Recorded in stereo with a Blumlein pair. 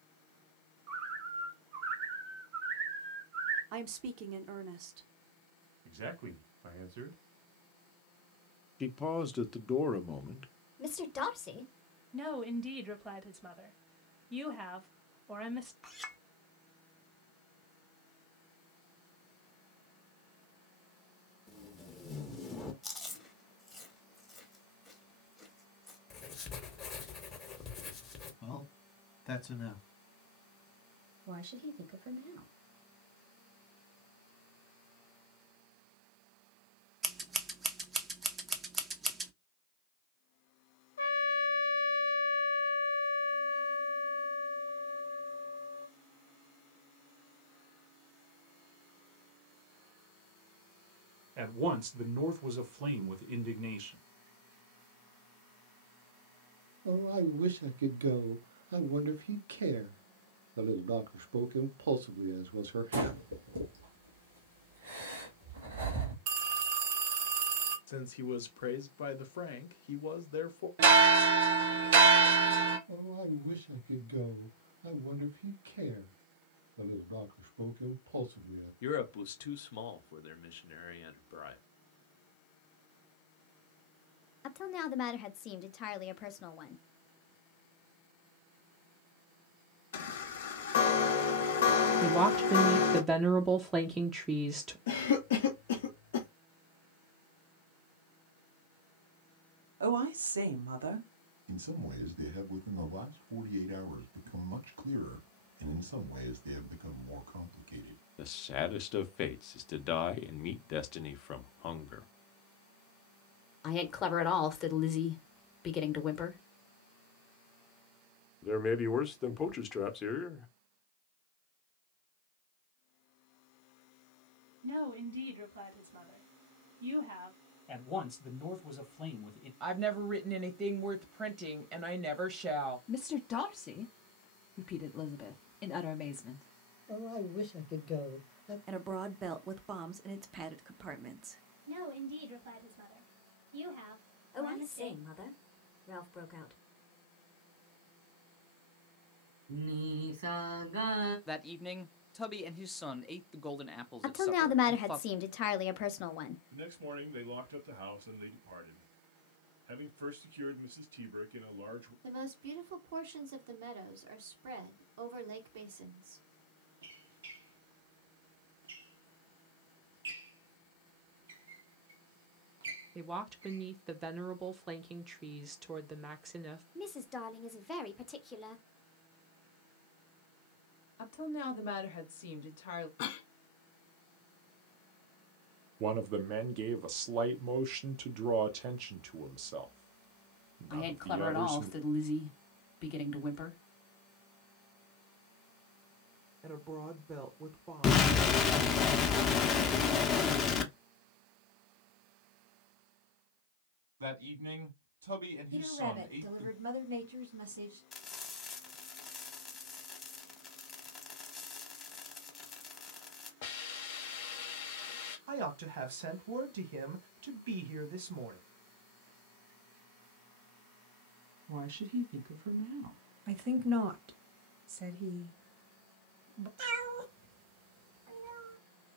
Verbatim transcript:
I am speaking in earnest. Exactly, I answered. She paused at the door a moment. Mister Darcy? No, indeed, replied his mother. You have, or I mis- Well, that's a no. Why should he think of her now? At once, the North was aflame with indignation. Oh, I wish I could go. I wonder if he'd care. The little doctor spoke impulsively, as was her habit. Since he was praised by the Frank, he was therefore... Oh, I wish I could go. I wonder if he'd care. The little doctor spoke impulsively. Europe was too small for their missionary enterprise. Up till now, the matter had seemed entirely a personal one. He walked beneath the venerable flanking trees to... Oh, I say, Mother. In some ways, they have within the last forty-eight hours become much clearer. And in some ways, they have become more complicated. The saddest of fates is to die and meet destiny from hunger. I ain't clever at all, said Lizzie, beginning to whimper. There may be worse than poacher's traps here. No, indeed, replied his mother. You have. At once, the North was aflame with it. I've never written anything worth printing, and I never shall. Mister Darcy? Repeated Elizabeth, in utter amazement. Oh, I wish I could go. And a broad belt with bombs in its padded compartments. No, indeed, replied his mother. You have. Oh, I say, Mother, Ralph broke out. That evening, Tubby and his son ate the golden apples at supper. Up till now, the matter had seemed entirely a personal one. The next morning, they locked up the house and they departed. Having first secured Missus Tebrick in a large... The most beautiful portions of the meadows are spread over lake basins. They walked beneath the venerable flanking trees toward the Maxineuf. Missus Darling is very particular. Up till now, the matter had seemed entirely... One of the men gave a slight motion to draw attention to himself. I ain't clever at all, said Lizzie, beginning to whimper. And a broad belt with bombs. That evening, Tubby and his son Rabbit ate delivered the... Mother Nature's message. I ought to have sent word to him to be here this morning. Why should he think of her now? I think not, said he.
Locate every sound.
0.9 s a bird: 40° right, 0.7 m
3.7 s a woman speaking: 45° right, 0.6 m
5.8 s a man speaking: 50° right, 1.0 m
8.8 s a man speaking: 15° left, 0.6 m
10.8 s a woman speaking: 25° left, 0.9 m
12.1 s a woman speaking: 15° right, 0.8 m
15.8 s a clink: straight ahead, 0.7 m
21.5 s tape being pulled: 10° left, 0.7 m
22.8 s chewing: 5° left, 0.9 m
26.1 s writing: 25° left, 0.9 m
28.4 s a man speaking: 30° left, 1.2 m
31.3 s a woman speaking: 55° right, 1.0 m
37.0 s scissors: 15° right, 0.5 m
41.0 s a trumpet: 65° left, 0.8 m
51.4 s a man speaking: 40° right, 0.8 m
56.9 s a man speaking: 65° right, 0.6 m
62.9 s breathing: 65° right, 1.2 m
66.3 s a phone ringing: 40° right, 0.6 m
67.9 s a man speaking: 60° left, 0.6 m
70.8 s a bell: 60° right, 0.9 m
72.9 s a man speaking: 70° right, 1.2 m
78.8 s a man speaking: 55° left, 0.6 m
84.4 s a woman speaking: 35° left, 0.5 m
89.9 s a chime: 60° left, 0.7 m
92.0 s a woman speaking: 15° right, 0.5 m
94.9 s a cough: 60° left, 0.5 m
99.8 s a woman speaking: 70° right, 0.7 m
101.5 s a man speaking: 70° right, 1.2 m
108.2 s a man speaking: 40° left, 0.6 m
113.6 s a woman speaking: 30° left, 0.9 m
118.4 s a man speaking: 25° left, 0.8 m
124.6 s a woman speaking: 70° right, 1.4 m
127.7 s a man speaking: 25° left, 1.1 m
129.6 s a woman speaking: 30° right, 0.8 m
132.9 s a woman speaking: 30° left, 0.6 m
136.9 s a man speaking: 20° left, 1.0 m
138.7 s a woman speaking: 25° right, 0.5 m
141.7 s a woman speaking: 60° right, 1.1 m
144.3 s a woman speaking: 20° left, 0.9 m
149.5 s singing: 60° right, 1.2 m
151.3 s a man speaking: 5° left, 0.5 m
154.0 s a woman speaking: 45° left, 0.6 m
156.5 s a man speaking: 65° right, 1.1 m
162.0 s a woman speaking: 60° right, 0.7 m
166.8 s a squeak: 65° right, 0.7 m
172.9 s a woman speaking: 20° right, 0.6 m
176.8 s a woman speaking: 10° left, 0.7 m
181.0 s a woman speaking: 55° left, 0.8 m
183.0 s a cough: 50° left, 0.5 m
185.8 s a man speaking: 40° right, 0.5 m
190.7 s a woman speaking: 45° left, 0.9 m
196.4 s a woman speaking: 20° right, 0.7 m
197.8 s an explosion: 25° left, 0.7 m
204.0 s a man speaking: 70° right, 1.3 m
205.5 s a woman speaking: 65° right, 1.2 m
207.9 s frying: 15° left, 1.0 m
213.4 s a hiss: 55° left, 0.7 m
215.3 s a man speaking: 55° right, 1.0 m
221.5 s a woman speaking: 55° right, 1.1 m
223.3 s a woman speaking: 40° right, 0.9 m
226.6 s a cat meowing: 45° right, 0.9 m